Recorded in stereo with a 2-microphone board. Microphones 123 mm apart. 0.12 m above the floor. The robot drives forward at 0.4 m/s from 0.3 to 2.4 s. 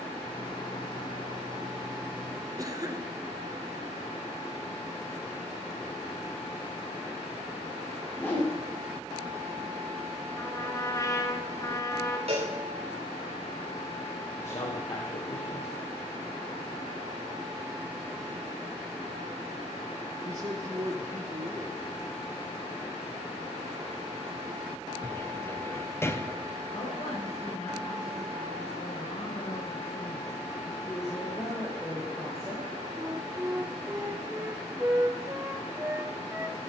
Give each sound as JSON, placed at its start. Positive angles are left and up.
{"t": 2.6, "sound": "a cough", "side_deg": -30, "distance_m": 1.5}
{"t": 8.2, "sound": "a whoosh", "side_deg": 15, "distance_m": 5.5}
{"t": 10.4, "sound": "a trumpet", "side_deg": 25, "distance_m": 1.7}
{"t": 12.3, "sound": "a cowbell", "side_deg": -55, "distance_m": 5.5}
{"t": 14.4, "sound": "a man speaking", "side_deg": 55, "distance_m": 3.0}
{"t": 20.2, "sound": "a man speaking", "side_deg": -45, "distance_m": 2.0}
{"t": 25.0, "sound": "a cupboard door", "side_deg": 20, "distance_m": 1.2}
{"t": 26.7, "sound": "a woman speaking", "side_deg": 60, "distance_m": 8.5}
{"t": 30.9, "sound": "a woman speaking", "side_deg": 0, "distance_m": 4.0}
{"t": 33.0, "sound": "a flute", "side_deg": -20, "distance_m": 1.0}